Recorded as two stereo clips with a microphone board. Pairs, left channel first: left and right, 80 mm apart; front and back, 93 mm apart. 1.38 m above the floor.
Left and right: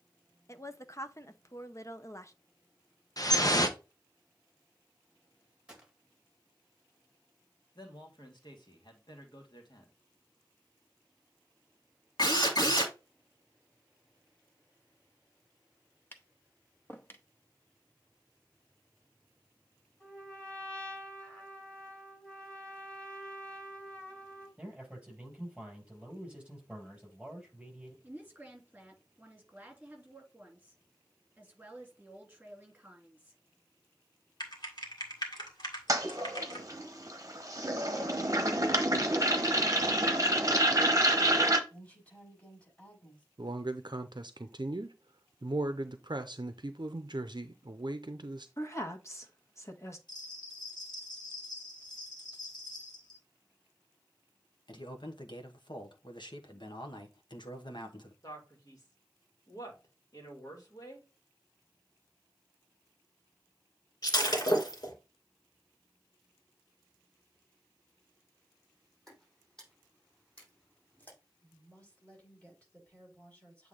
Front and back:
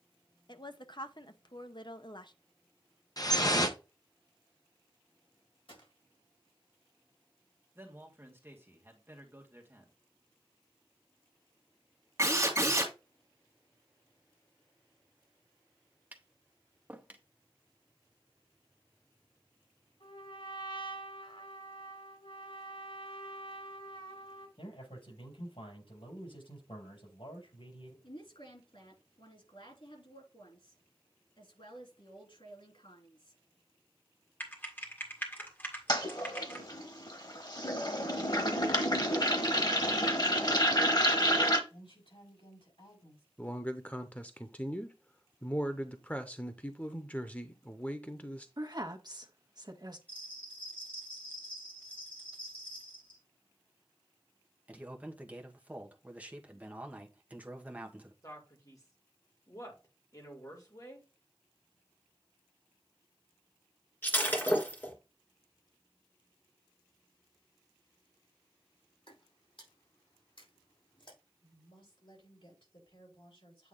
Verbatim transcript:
It was the coffin of poor little Elisha. Then Walter and Stacy had better go to their tent. Their efforts have been confined to low-resistance burners of large radiated... In this grand plant, one is glad to have dwarf ones, as well as the old trailing kinds. Then she turned again to Agnes. The longer the contest continued, the more did the press and the people of New Jersey awaken to this... Perhaps, said Esther. And he opened the gate of the fold where the sheep had been all night and drove them out into the... Socrates, what? In a worse way? Must let him get to the Père Blanchard's hut.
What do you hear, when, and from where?
0.5 s a woman speaking: 35° left, 0.6 m
3.2 s dripping: 45° left, 0.8 m
5.7 s a gunshot: 10° right, 2 m
7.8 s a man speaking: 115° left, 1.8 m
12.2 s a drill: 120° left, 2.5 m
16.1 s tapping: 125° left, 0.7 m
20.0 s a trumpet: 15° left, 5.5 m
24.6 s a man speaking: 10° right, 6.5 m
28.0 s a woman speaking: 15° right, 3 m
34.4 s typing on a keyboard: 65° left, 1.8 m
35.9 s a toilet flushing: 40° right, 1.0 m
41.7 s a woman speaking: 15° left, 5.5 m
43.4 s a man speaking: 70° right, 0.6 m
48.6 s a woman speaking: 140° left, 1.1 m
50.1 s a bell: 75° left, 2.5 m
54.7 s a man speaking: 105° left, 1.1 m
58.2 s a man speaking: 50° left, 2.5 m
64.0 s breaking glass: 65° left, 2.5 m
69.1 s footsteps: 5° left, 4 m; by 71.2 s 20° left, 4 m
71.4 s a woman speaking: 15° left, 6 m